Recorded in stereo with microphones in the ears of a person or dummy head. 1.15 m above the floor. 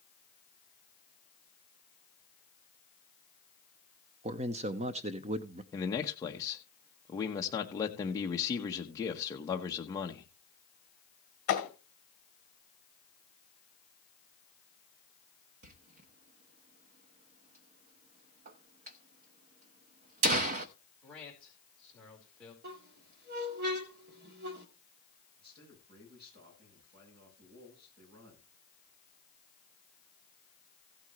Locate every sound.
4.2 s a man speaking: 35° right (ahead or behind), 0.5 m
5.7 s a man speaking: 15° left (ahead or behind), 1.1 m
11.5 s a thud: 45° left (ahead or behind), 2 m
15.6 s a door slam: 45° right (ahead or behind), 0.7 m
21.0 s a man speaking: 5° left (ahead or behind), 4 m
22.6 s a squeak: 55° right (ahead or behind), 1.5 m
25.4 s a man speaking: 50° right (ahead or behind), 9.5 m